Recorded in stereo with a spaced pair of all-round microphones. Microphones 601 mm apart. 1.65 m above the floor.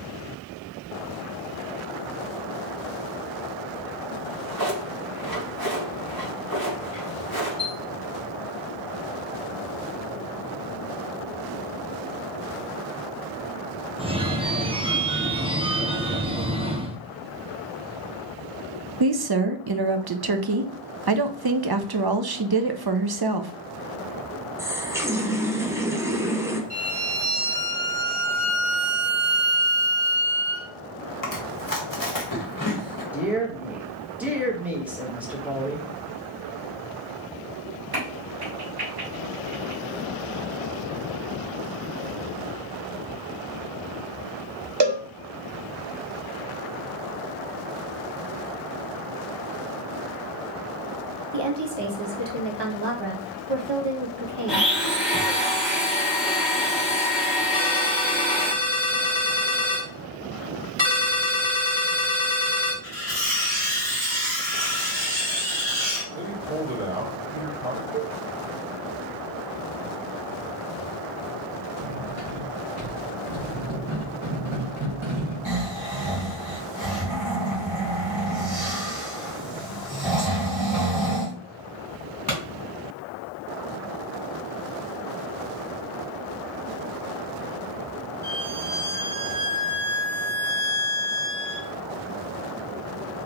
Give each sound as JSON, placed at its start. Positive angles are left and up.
{"t": 4.1, "sound": "a drawer", "side_deg": -35, "distance_m": 1.9}
{"t": 7.6, "sound": "a chime", "side_deg": -55, "distance_m": 1.6}
{"t": 14.0, "sound": "a phone ringing", "side_deg": -10, "distance_m": 0.5}
{"t": 19.0, "sound": "a woman speaking", "side_deg": -40, "distance_m": 0.5}
{"t": 24.6, "sound": "a running tap", "side_deg": -5, "distance_m": 0.6}
{"t": 26.7, "sound": "a violin", "side_deg": 20, "distance_m": 1.4}
{"t": 31.2, "sound": "chewing", "side_deg": 35, "distance_m": 1.2}
{"t": 33.1, "sound": "a woman speaking", "side_deg": -5, "distance_m": 1.1}
{"t": 37.9, "sound": "a crack", "side_deg": -40, "distance_m": 1.8}
{"t": 44.8, "sound": "a cowbell", "side_deg": -45, "distance_m": 0.8}
{"t": 51.3, "sound": "a woman speaking", "side_deg": -45, "distance_m": 1.1}
{"t": 54.5, "sound": "a blender", "side_deg": 0, "distance_m": 1.2}
{"t": 57.5, "sound": "a ringtone", "side_deg": -45, "distance_m": 1.8}
{"t": 62.8, "sound": "cutlery clinking", "side_deg": -40, "distance_m": 2.0}
{"t": 66.1, "sound": "a man speaking", "side_deg": -15, "distance_m": 1.6}
{"t": 67.9, "sound": "a cowbell", "side_deg": -55, "distance_m": 3.0}
{"t": 71.8, "sound": "cutlery clinking", "side_deg": -55, "distance_m": 1.6}
{"t": 75.5, "sound": "snoring", "side_deg": -50, "distance_m": 1.8}
{"t": 82.3, "sound": "a pop", "side_deg": -35, "distance_m": 3.0}
{"t": 88.2, "sound": "a violin", "side_deg": -15, "distance_m": 1.7}